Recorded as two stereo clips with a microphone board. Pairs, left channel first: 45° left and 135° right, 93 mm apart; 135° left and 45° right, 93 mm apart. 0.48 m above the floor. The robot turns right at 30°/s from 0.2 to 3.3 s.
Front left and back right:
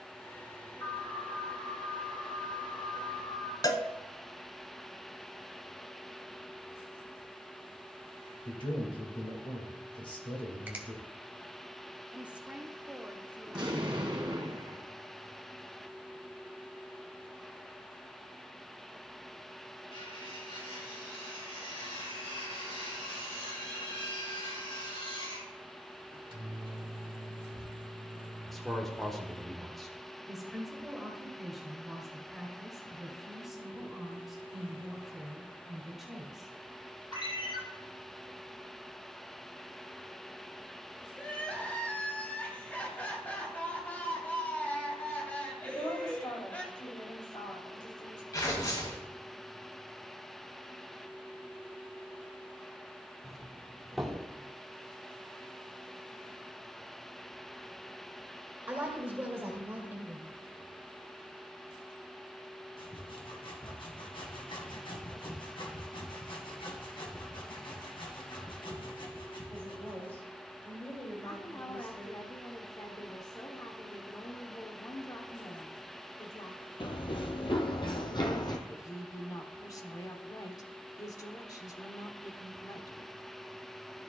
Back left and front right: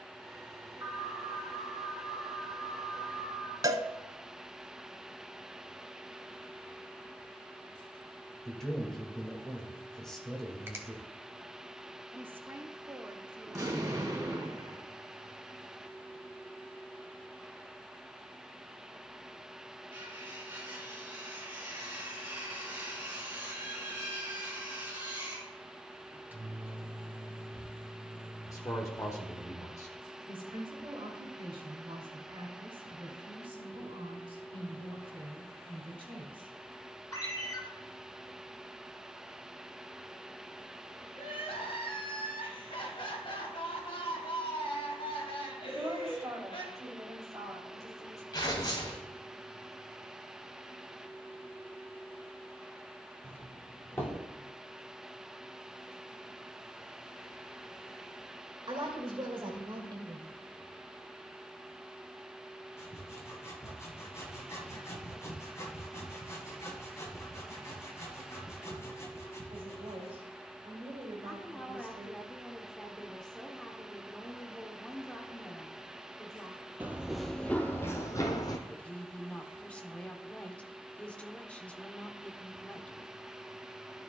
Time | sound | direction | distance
0.8 | an alarm | straight ahead | 3.5 m
3.6 | a cowbell | straight ahead | 0.7 m
8.4 | a man speaking | 50° left | 2 m
10.7 | a finger snap | 80° right | 1.1 m
12.1 | a woman speaking | 75° right | 0.7 m
13.5 | an explosion | 100° right | 1.7 m
19.9 | cutlery clinking | 25° left | 4 m
26.1 | a microwave | 115° right | 1.2 m
28.5 | a man speaking | 130° left | 1.3 m
30.3 | a woman speaking | 45° right | 2.5 m
37.1 | a ringtone | 85° left | 3 m
41.1 | crying | 115° left | 2 m
45.6 | a woman speaking | 10° left | 3 m
48.3 | tearing paper | 95° left | 2 m
53.2 | a doorbell | 135° left | 1.6 m
58.7 | a woman speaking | 70° right | 2 m
62.8 | sawing | 75° left | 2 m
69.5 | a woman speaking | 20° right | 2 m
71.2 | a woman speaking | 55° left | 0.8 m
76.8 | running footsteps | 25° left | 0.8 m
78.7 | a woman speaking | 65° left | 0.9 m